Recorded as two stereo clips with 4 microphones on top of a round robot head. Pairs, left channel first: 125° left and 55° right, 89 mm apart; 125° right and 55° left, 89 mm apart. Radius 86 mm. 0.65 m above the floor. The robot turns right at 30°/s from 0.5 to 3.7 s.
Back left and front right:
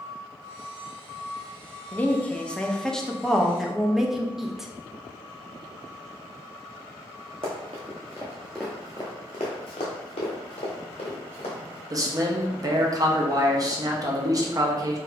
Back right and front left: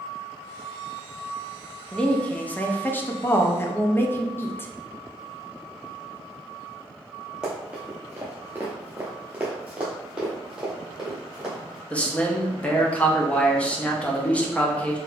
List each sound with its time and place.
1.9 s a woman speaking: 170° left, 0.6 m; by 4.7 s 135° right, 0.6 m
7.4 s running footsteps: 25° right, 0.9 m; by 11.8 s 140° left, 1.8 m
11.9 s a man speaking: 60° right, 0.9 m